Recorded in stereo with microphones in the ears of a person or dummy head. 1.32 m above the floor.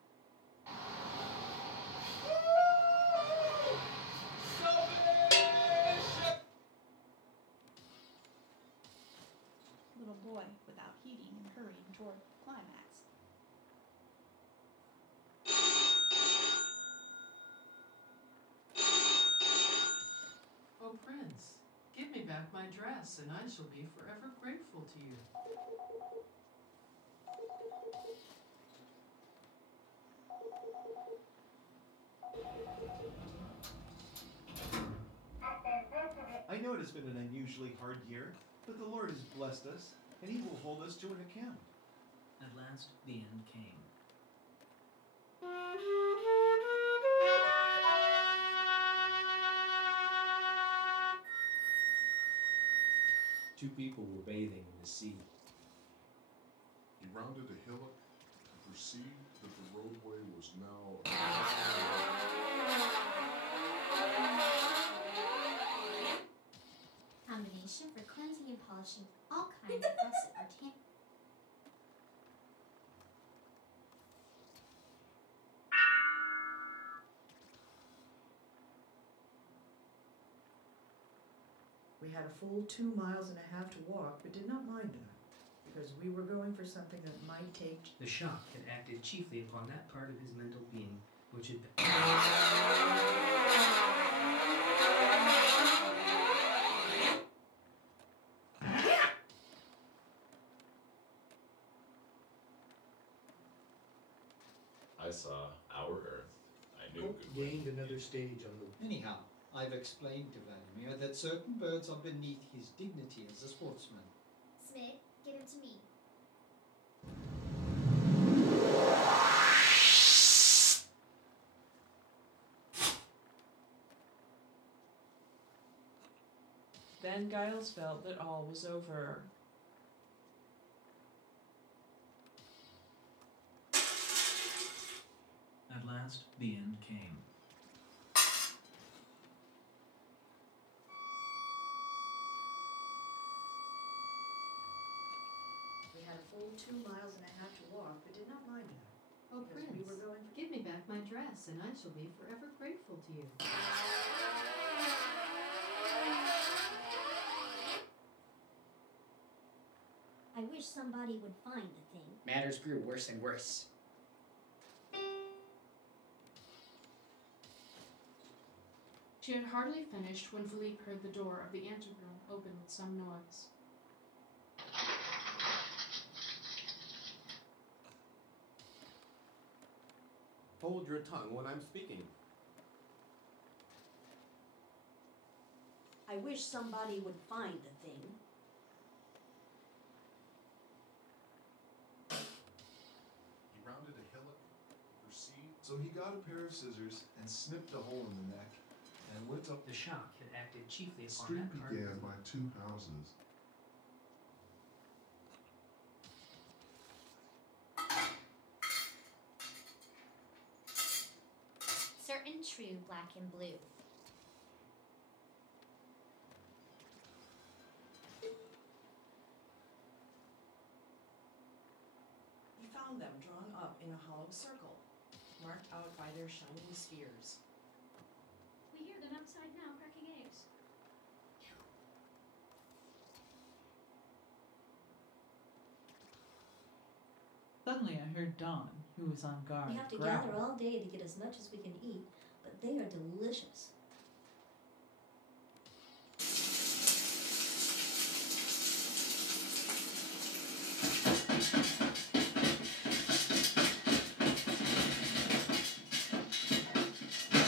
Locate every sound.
0.7 s a shout: 15° right (ahead or behind), 1.2 m
5.3 s a bell: 20° left (ahead or behind), 0.5 m
9.9 s a woman speaking: 30° right (ahead or behind), 0.5 m
15.4 s a phone ringing: 30° left (ahead or behind), 0.7 m
20.8 s a woman speaking: 75° left (ahead or behind), 1.6 m
25.3 s a phone ringing: 35° left (ahead or behind), 0.6 m
32.3 s a sliding door: 45° left (ahead or behind), 1.0 m
36.5 s a man speaking: 5° right (ahead or behind), 0.5 m
42.4 s a man speaking: 75° left (ahead or behind), 1.3 m
45.4 s a flute: 5° right (ahead or behind), 0.5 m
47.2 s a trumpet: 40° left (ahead or behind), 0.7 m
51.2 s a flute: 35° right (ahead or behind), 1.1 m
53.6 s a man speaking: 35° right (ahead or behind), 0.6 m
57.0 s a man speaking: 35° right (ahead or behind), 0.8 m
61.0 s a zipper: 20° right (ahead or behind), 0.8 m
67.3 s a woman speaking: 65° left (ahead or behind), 1.1 m
69.7 s a giggle: 40° right (ahead or behind), 1.5 m
75.7 s a bell: 45° left (ahead or behind), 1.6 m
82.0 s a woman speaking: 60° right (ahead or behind), 0.7 m
88.0 s a man speaking: 55° left (ahead or behind), 0.7 m
91.8 s a zipper: 25° left (ahead or behind), 1.4 m
98.6 s a zipper: 70° left (ahead or behind), 0.5 m
105.0 s a man speaking: 40° left (ahead or behind), 1.2 m
107.0 s a man speaking: 20° left (ahead or behind), 0.9 m
108.8 s a man speaking: 75° left (ahead or behind), 1.3 m
114.6 s a woman speaking: 55° left (ahead or behind), 1.1 m
117.0 s a whoosh: 15° right (ahead or behind), 0.6 m
122.7 s a whoosh: 10° right (ahead or behind), 0.6 m
127.0 s a woman speaking: 25° right (ahead or behind), 0.6 m
133.7 s crushing: 60° right (ahead or behind), 0.9 m
135.7 s a man speaking: 65° left (ahead or behind), 0.8 m
138.2 s dishes clattering: 50° left (ahead or behind), 0.7 m
140.9 s a violin: 80° left, 1.5 m
145.9 s a woman speaking: 70° left (ahead or behind), 1.3 m
149.3 s a woman speaking: 35° left (ahead or behind), 0.8 m
153.4 s a zipper: 55° right (ahead or behind), 0.8 m
160.3 s a woman speaking: 35° right (ahead or behind), 1.0 m
162.2 s a man speaking: 50° right (ahead or behind), 0.7 m
164.9 s a piano: 65° left (ahead or behind), 1.4 m
169.2 s a woman speaking: 40° left (ahead or behind), 0.8 m
174.6 s crumpling: 35° right (ahead or behind), 1.2 m
180.6 s a man speaking: 25° right (ahead or behind), 0.5 m
186.1 s a woman speaking: 5° left (ahead or behind), 0.7 m
192.1 s a snare drum: 75° left (ahead or behind), 1.2 m
193.5 s a man speaking: 75° left (ahead or behind), 1.7 m
195.6 s a man speaking: 75° left (ahead or behind), 1.3 m
199.7 s a man speaking: 20° left (ahead or behind), 1.1 m
201.1 s a man speaking: 40° left (ahead or behind), 0.8 m
207.8 s dishes clattering: 60° left (ahead or behind), 1.1 m
212.0 s a woman speaking: centre (ahead or behind), 0.7 m
218.2 s a cowbell: 50° left (ahead or behind), 1.4 m
222.6 s a woman speaking: 35° left (ahead or behind), 1.5 m
228.7 s a woman speaking: 40° left (ahead or behind), 0.7 m
231.4 s whispering: 65° left (ahead or behind), 1.3 m
237.7 s a woman speaking: 40° left (ahead or behind), 0.6 m
239.7 s a woman speaking: 45° right (ahead or behind), 0.9 m
246.2 s frying: 15° left (ahead or behind), 0.7 m
250.8 s dishes clattering: 60° left (ahead or behind), 1.3 m